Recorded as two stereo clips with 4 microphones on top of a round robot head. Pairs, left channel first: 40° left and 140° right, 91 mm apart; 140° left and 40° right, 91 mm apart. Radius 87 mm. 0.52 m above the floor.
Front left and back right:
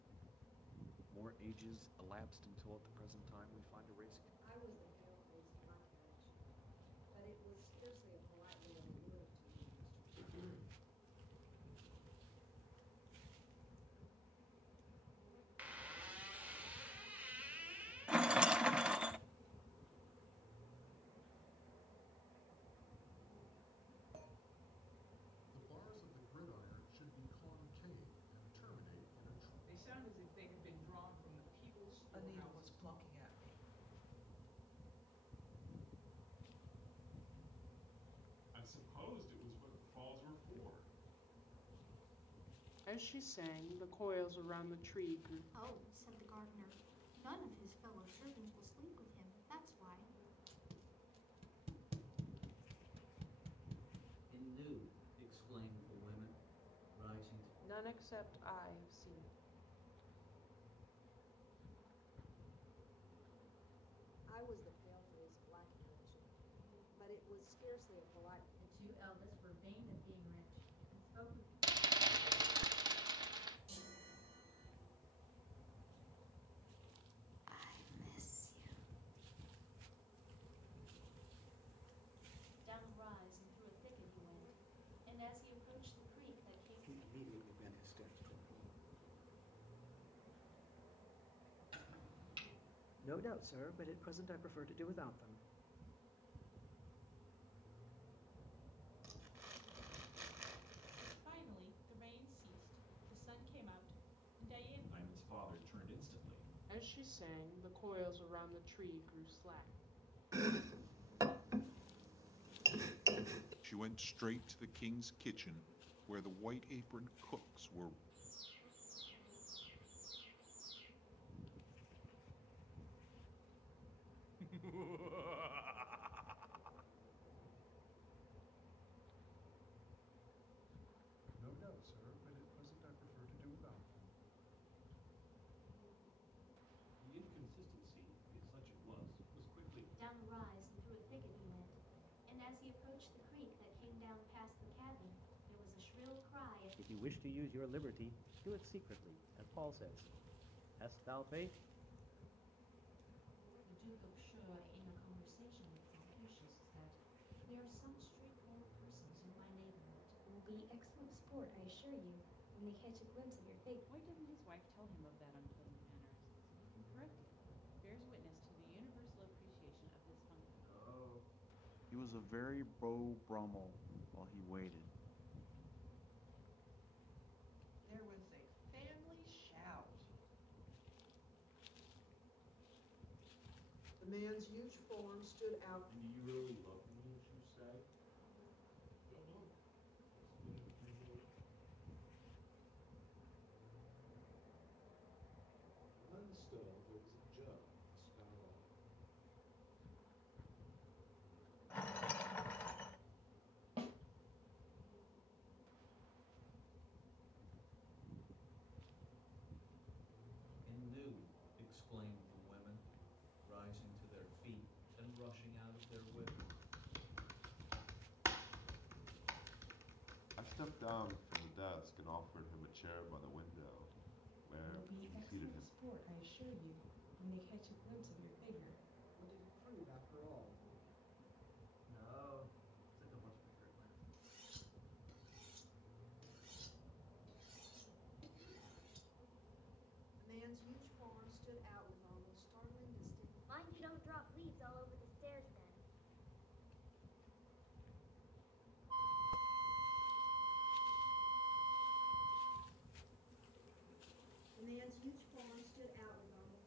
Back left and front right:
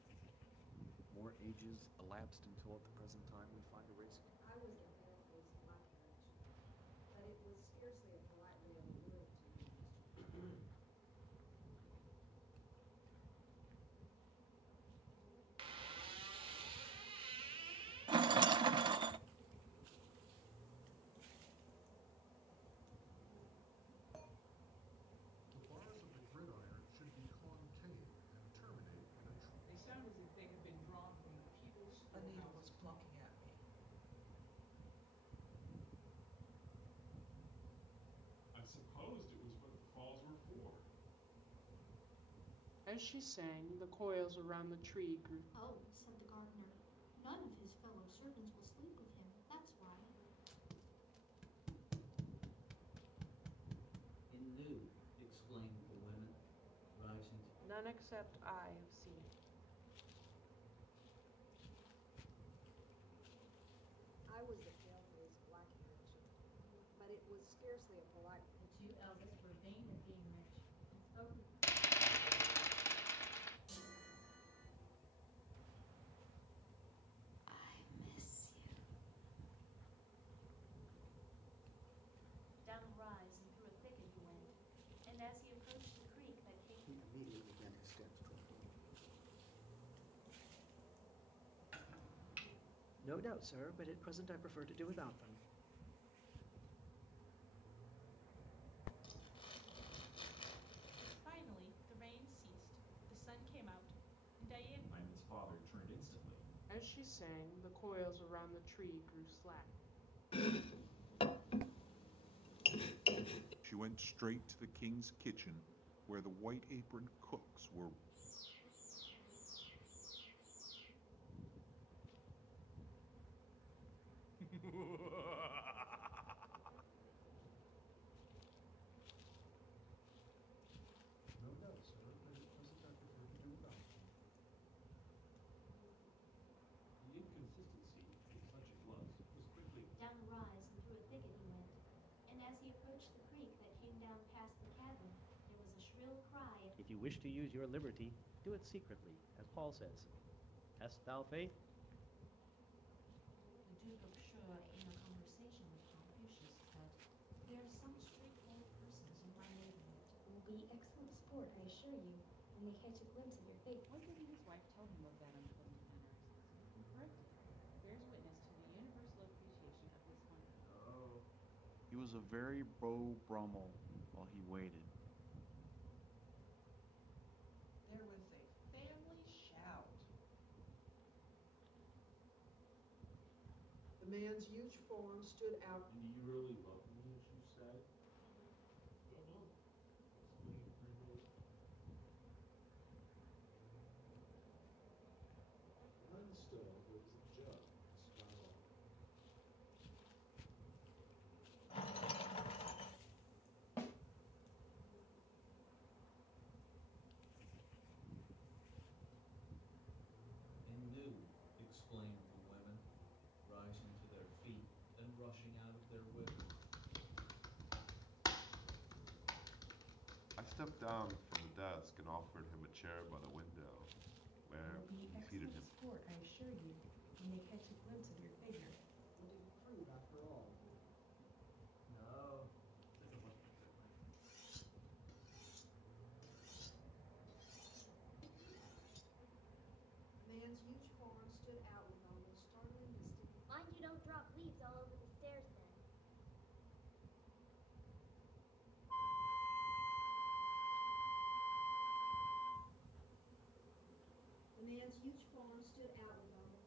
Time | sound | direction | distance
1.1 | a man speaking | 135° left | 0.9 m
4.4 | a woman speaking | 160° right | 8 m
10.2 | throat clearing | 175° right | 6.5 m
15.6 | a squeak | 65° right | 1.1 m
18.1 | a rattle | 60° right | 0.6 m
24.1 | a clink | 130° right | 3 m
25.5 | a man speaking | 5° left | 3 m
29.7 | a woman speaking | 175° right | 10 m
32.1 | a woman speaking | 60° right | 4 m
38.5 | a man speaking | 175° left | 7.5 m
42.9 | a woman speaking | 10° right | 1.4 m
45.5 | a woman speaking | 155° left | 3 m
50.5 | tape being pulled | 125° right | 1.3 m
54.3 | a man speaking | 175° left | 8 m
57.6 | a woman speaking | 10° left | 1.7 m
64.3 | a woman speaking | 10° right | 2 m
68.6 | a woman speaking | 175° left | 8 m
71.6 | a rattle | 165° right | 1.2 m
73.7 | a chime | 135° right | 3.5 m
77.5 | whispering | 160° left | 3.5 m
82.7 | a woman speaking | 110° right | 4.5 m
86.9 | a man speaking | 80° right | 2 m
91.7 | chopping | 115° right | 4 m
93.0 | a man speaking | 60° left | 1.2 m
99.0 | crumpling | 160° left | 2.5 m
101.2 | a woman speaking | 125° right | 3.5 m
104.9 | a man speaking | 160° right | 7 m
106.7 | a woman speaking | 170° right | 1.9 m
110.3 | chopping | 165° left | 0.7 m
113.6 | a man speaking | 45° right | 0.7 m
118.1 | an alarm | 165° right | 9.5 m
124.4 | laughter | straight behind | 0.9 m
131.3 | a man speaking | 160° left | 3 m
137.0 | a man speaking | 165° right | 6 m
140.0 | a woman speaking | straight behind | 5.5 m
146.8 | a man speaking | 135° right | 0.7 m
153.7 | a woman speaking | 125° right | 4 m
160.3 | a woman speaking | straight behind | 3.5 m
163.9 | a woman speaking | 55° right | 1.6 m
170.5 | a man speaking | 165° right | 5 m
171.9 | a man speaking | 25° left | 0.7 m
177.9 | a woman speaking | straight behind | 3.5 m
184.0 | a woman speaking | 10° right | 3 m
185.9 | a man speaking | 170° right | 6.5 m
189.1 | a man speaking | 150° right | 7 m
196.0 | a man speaking | 175° right | 10 m
201.7 | a rattle | 115° left | 0.8 m
203.8 | a snare drum | 155° right | 1.9 m
210.7 | a man speaking | straight behind | 4 m
216.3 | typing on a keyboard | 170° left | 1.5 m
220.4 | a man speaking | 40° left | 1.3 m
224.7 | a woman speaking | 110° right | 3.5 m
229.2 | a man speaking | 175° right | 7.5 m
231.8 | a man speaking | 175° right | 5.5 m
234.1 | cutlery clinking | 165° right | 6 m
240.2 | a woman speaking | straight behind | 4.5 m
243.5 | a woman speaking | 70° right | 2.5 m
248.9 | a flute | 155° right | 0.8 m
254.6 | a woman speaking | 165° left | 9 m